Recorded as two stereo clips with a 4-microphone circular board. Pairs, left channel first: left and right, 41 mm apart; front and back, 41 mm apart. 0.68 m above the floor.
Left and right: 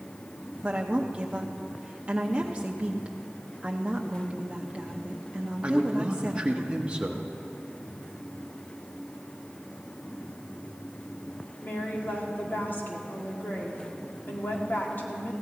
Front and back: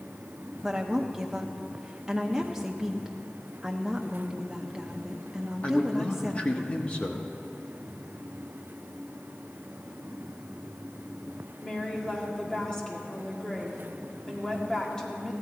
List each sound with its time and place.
0.6 s a woman speaking: 120° right, 0.7 m
5.6 s a man speaking: 40° right, 0.9 m
11.6 s a woman speaking: 70° left, 1.9 m